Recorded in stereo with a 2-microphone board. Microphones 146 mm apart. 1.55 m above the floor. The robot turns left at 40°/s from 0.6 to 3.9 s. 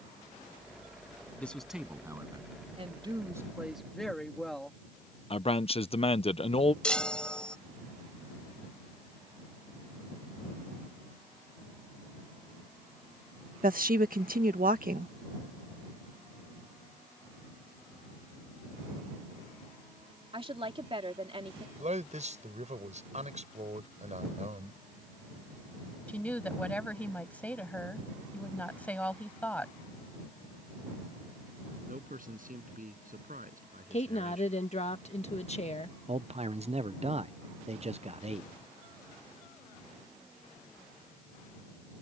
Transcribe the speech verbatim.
This was tabled, however. And Dooves plays very well. Our branch has demanded an all... Bathsheba continued walking. I should like it better than anything. Without this, the river was unexplored and unknown. She knew that whatever he might say to her, he would not say all he thought. No person seemed to be surprised by his Kate narration. Nodded and dropped into a chair. Old Pyrans never died. They just got ate.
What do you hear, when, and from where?
1.4 s a man speaking: 10° left; by 2.5 s 35° right
2.8 s a woman speaking: 135° right; by 4.8 s straight behind
5.3 s a man speaking: 40° left (ahead or behind)
6.8 s a chime: 5° left (ahead or behind)
13.6 s a woman speaking: 70° right (ahead or behind)
20.3 s a woman speaking: 35° right (ahead or behind)
21.8 s a man speaking: 50° right (ahead or behind)
26.1 s a woman speaking: 10° left (ahead or behind)
31.9 s a man speaking: 65° right (ahead or behind)
33.9 s a woman speaking: 45° left (ahead or behind)
36.1 s a man speaking: 45° right (ahead or behind)